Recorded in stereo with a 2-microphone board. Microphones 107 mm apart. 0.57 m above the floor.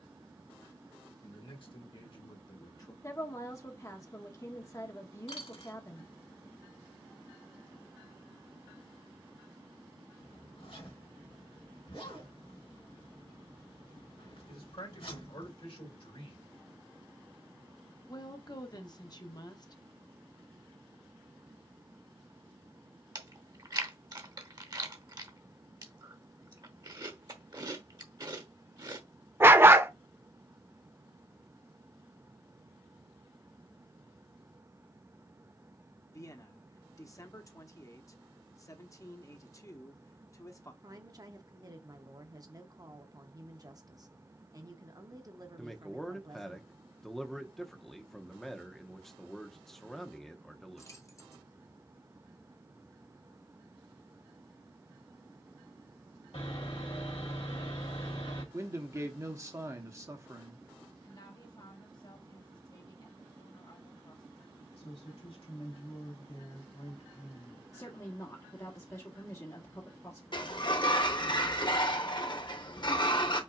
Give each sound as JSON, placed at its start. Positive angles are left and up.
{"t": 1.2, "sound": "a man speaking", "side_deg": 55, "distance_m": 1.9}
{"t": 3.0, "sound": "a woman speaking", "side_deg": 30, "distance_m": 1.1}
{"t": 5.3, "sound": "a dropped coin", "side_deg": 80, "distance_m": 2.5}
{"t": 10.2, "sound": "a zipper", "side_deg": 65, "distance_m": 2.5}
{"t": 14.5, "sound": "a man speaking", "side_deg": 70, "distance_m": 2.0}
{"t": 18.1, "sound": "a woman speaking", "side_deg": 40, "distance_m": 0.8}
{"t": 23.1, "sound": "chewing", "side_deg": -40, "distance_m": 1.0}
{"t": 29.4, "sound": "a dog barking", "side_deg": -25, "distance_m": 0.6}
{"t": 36.1, "sound": "a man speaking", "side_deg": 35, "distance_m": 0.9}
{"t": 40.8, "sound": "a woman speaking", "side_deg": -40, "distance_m": 0.9}
{"t": 45.6, "sound": "a man speaking", "side_deg": 5, "distance_m": 0.6}
{"t": 50.8, "sound": "keys jangling", "side_deg": 30, "distance_m": 0.7}
{"t": 56.3, "sound": "sawing", "side_deg": 65, "distance_m": 2.0}
{"t": 58.5, "sound": "a man speaking", "side_deg": -30, "distance_m": 1.0}
{"t": 61.0, "sound": "a woman speaking", "side_deg": 50, "distance_m": 2.0}
{"t": 64.8, "sound": "a woman speaking", "side_deg": 70, "distance_m": 2.5}
{"t": 67.7, "sound": "a woman speaking", "side_deg": 35, "distance_m": 1.2}
{"t": 70.3, "sound": "a sliding door", "side_deg": 50, "distance_m": 0.8}